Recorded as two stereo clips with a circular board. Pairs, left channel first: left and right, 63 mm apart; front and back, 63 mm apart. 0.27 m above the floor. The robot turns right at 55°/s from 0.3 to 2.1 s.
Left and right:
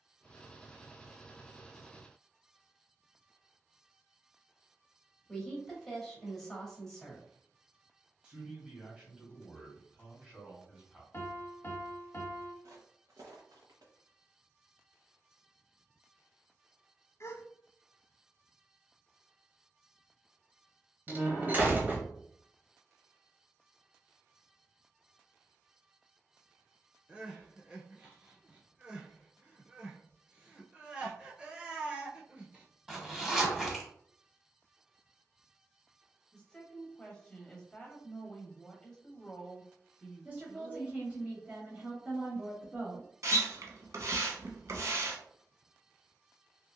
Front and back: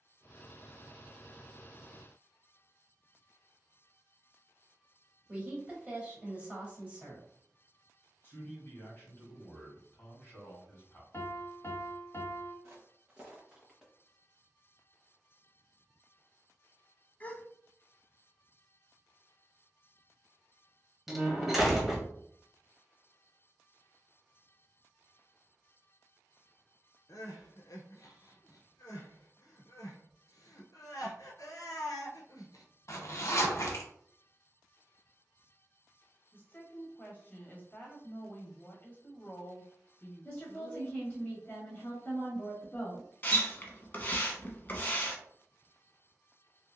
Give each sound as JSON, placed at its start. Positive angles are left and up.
{"t": 5.3, "sound": "a woman speaking", "azimuth_deg": 160, "distance_m": 1.3}
{"t": 8.2, "sound": "a man speaking", "azimuth_deg": -25, "distance_m": 2.0}
{"t": 11.1, "sound": "a piano", "azimuth_deg": 40, "distance_m": 0.7}
{"t": 12.6, "sound": "footsteps", "azimuth_deg": -125, "distance_m": 1.4}
{"t": 17.2, "sound": "a gasp", "azimuth_deg": 60, "distance_m": 0.5}
{"t": 21.1, "sound": "a door slam", "azimuth_deg": -100, "distance_m": 0.9}
{"t": 27.1, "sound": "crying", "azimuth_deg": -15, "distance_m": 0.9}
{"t": 32.9, "sound": "a zipper", "azimuth_deg": -10, "distance_m": 0.9}
{"t": 36.3, "sound": "a woman speaking", "azimuth_deg": 20, "distance_m": 1.0}
{"t": 40.2, "sound": "a woman speaking", "azimuth_deg": -45, "distance_m": 1.0}
{"t": 43.2, "sound": "a splash", "azimuth_deg": -60, "distance_m": 0.8}